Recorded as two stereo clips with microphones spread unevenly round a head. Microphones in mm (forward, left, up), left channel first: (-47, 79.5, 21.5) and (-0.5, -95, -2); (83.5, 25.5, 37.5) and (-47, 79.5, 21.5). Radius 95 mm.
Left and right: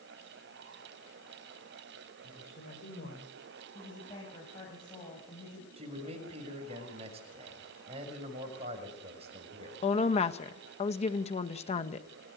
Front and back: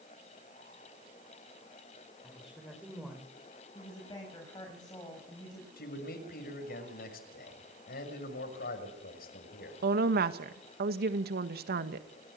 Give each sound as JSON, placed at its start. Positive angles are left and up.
{"t": 2.2, "sound": "a woman speaking", "azimuth_deg": 65, "distance_m": 5.5}
{"t": 3.8, "sound": "a woman speaking", "azimuth_deg": 35, "distance_m": 7.0}
{"t": 5.8, "sound": "a man speaking", "azimuth_deg": -10, "distance_m": 6.5}
{"t": 9.8, "sound": "a woman speaking", "azimuth_deg": 160, "distance_m": 1.7}